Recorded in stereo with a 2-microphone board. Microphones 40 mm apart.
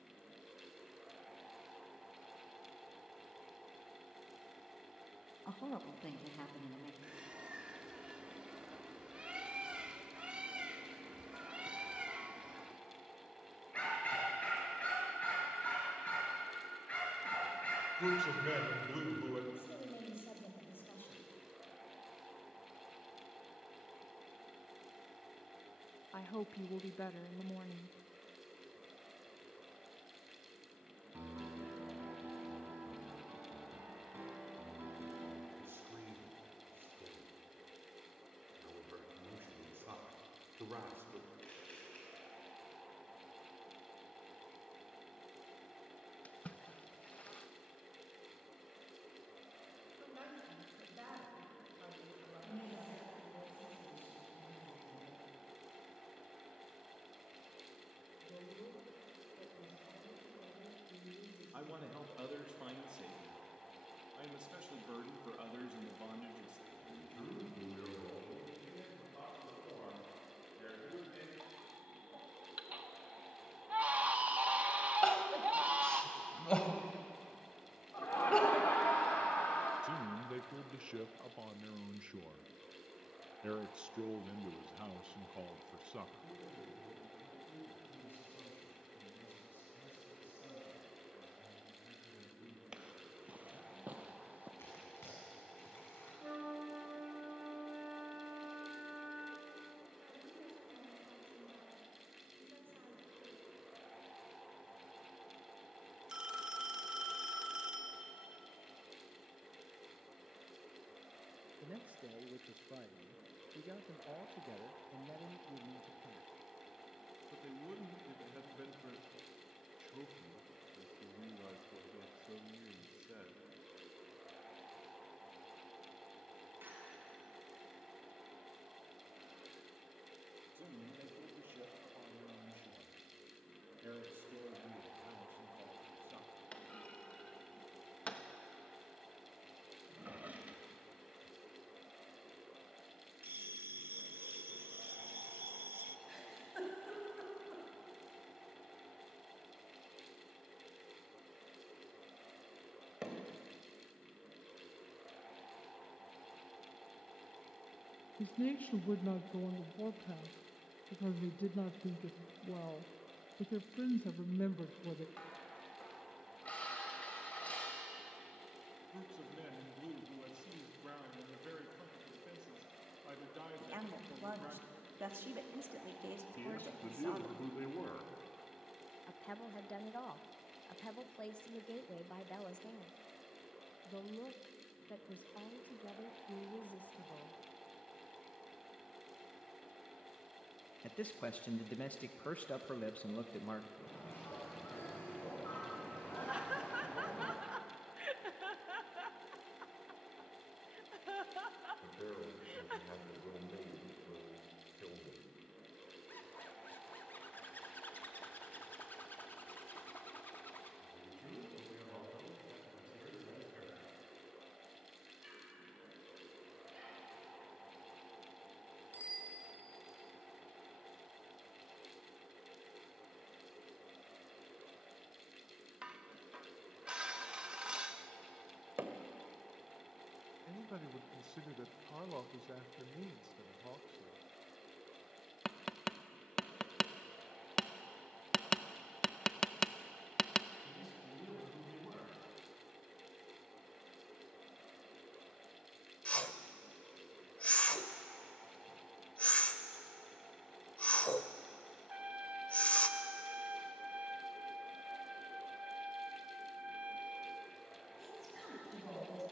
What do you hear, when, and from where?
5.5 s a woman speaking: 50° left (ahead or behind), 1.2 m; by 6.9 s 15° left (ahead or behind), 1.9 m
7.0 s a bird: 30° right (ahead or behind), 0.8 m
13.7 s a dog barking: 30° left (ahead or behind), 6.5 m
18.0 s a man speaking: 20° right (ahead or behind), 3 m
19.5 s a woman speaking: 65° left (ahead or behind), 3.5 m
26.1 s a woman speaking: 65° left (ahead or behind), 0.5 m
31.1 s a piano: 70° right (ahead or behind), 4 m
35.6 s a man speaking: 75° right (ahead or behind), 3.5 m
41.4 s a camera shutter: 35° left (ahead or behind), 6 m
46.2 s a splash: 40° left (ahead or behind), 1.0 m
50.0 s a woman speaking: 40° right (ahead or behind), 5 m
52.4 s a woman speaking: 50° left (ahead or behind), 10 m
58.2 s a woman speaking: 85° left, 3 m
61.5 s a man speaking: 25° right (ahead or behind), 1.6 m
66.7 s a man speaking: 40° left (ahead or behind), 7.5 m
68.6 s a man speaking: 40° left (ahead or behind), 8.5 m
71.4 s a baby crying: 40° right (ahead or behind), 1.3 m
75.0 s crying: 20° left (ahead or behind), 1.9 m
77.9 s laughter: 85° left, 2 m
79.8 s a man speaking: 20° right (ahead or behind), 0.6 m
86.1 s a man speaking: 70° left (ahead or behind), 9.5 m
92.7 s footsteps: 25° right (ahead or behind), 1.2 m; by 94.5 s 45° right (ahead or behind), 2 m
94.6 s tearing paper: 85° left, 7 m
96.2 s a flute: 40° right (ahead or behind), 2 m
100.0 s a woman speaking: 65° right (ahead or behind), 5.5 m
106.1 s a phone ringing: 20° right (ahead or behind), 1.5 m
111.6 s a man speaking: 35° right (ahead or behind), 0.6 m
117.3 s a man speaking: 20° right (ahead or behind), 1.2 m
126.6 s a squeak: 60° right (ahead or behind), 6 m
130.6 s a man speaking: 65° right (ahead or behind), 2 m
136.5 s a clunk: 30° left (ahead or behind), 1.3 m
139.8 s a drawer: 45° right (ahead or behind), 2 m
143.2 s a bell: 70° right (ahead or behind), 0.6 m
146.1 s a giggle: 5° right (ahead or behind), 4 m
153.0 s hammering: 15° right (ahead or behind), 3.5 m
158.2 s a woman speaking: 40° left (ahead or behind), 0.7 m
165.2 s dishes clattering: 35° left (ahead or behind), 3 m
168.9 s a man speaking: 25° right (ahead or behind), 1.7 m
173.6 s a woman speaking: 75° right (ahead or behind), 1.7 m
176.4 s a man speaking: 65° left (ahead or behind), 1.9 m
179.1 s a woman speaking: 30° left (ahead or behind), 0.7 m
183.8 s a woman speaking: 45° left (ahead or behind), 1.0 m
190.8 s a man speaking: 40° left (ahead or behind), 0.8 m
193.8 s a bird: 70° left (ahead or behind), 10 m
196.3 s laughter: 25° right (ahead or behind), 0.7 m
201.8 s a man speaking: 55° left (ahead or behind), 3 m
206.1 s a zipper: 50° left (ahead or behind), 1.2 m
210.8 s a man speaking: 30° right (ahead or behind), 6 m
215.2 s an explosion: 20° right (ahead or behind), 7 m
218.9 s a bicycle bell: 65° left (ahead or behind), 3.5 m
225.8 s dishes clattering: 20° right (ahead or behind), 0.8 m
228.8 s hammering: 75° right (ahead or behind), 1.9 m
230.5 s a man speaking: 15° right (ahead or behind), 0.9 m
235.4 s tapping: 20° left (ahead or behind), 0.6 m
240.6 s a man speaking: 5° right (ahead or behind), 6.5 m
246.1 s a whoosh: 35° left (ahead or behind), 0.9 m
251.9 s a trumpet: 35° right (ahead or behind), 1.3 m
258.0 s a woman speaking: 5° left (ahead or behind), 7.5 m